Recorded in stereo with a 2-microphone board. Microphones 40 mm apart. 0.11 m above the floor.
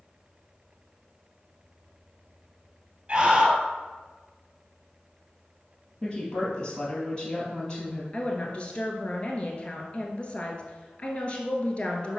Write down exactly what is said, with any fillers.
Vicky broke this letter when she got one to him. I would not disturb her on any account, and besides, I know she will be down directly.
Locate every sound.
3.1 s a scream: 25° right (ahead or behind), 2.5 m
6.0 s a woman speaking: 20° left (ahead or behind), 3 m
8.1 s a woman speaking: 30° left (ahead or behind), 1.6 m